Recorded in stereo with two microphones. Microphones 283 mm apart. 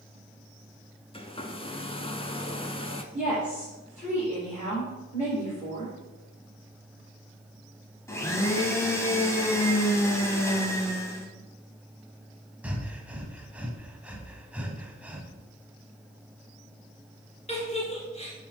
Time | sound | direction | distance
1.1 | a hair dryer | 20° left (ahead or behind) | 0.5 m
3.1 | a woman speaking | 10° left (ahead or behind) | 3.5 m
8.1 | a blender | 10° left (ahead or behind) | 1.2 m
12.6 | breathing | 5° right (ahead or behind) | 0.9 m
17.5 | a giggle | 20° left (ahead or behind) | 1.7 m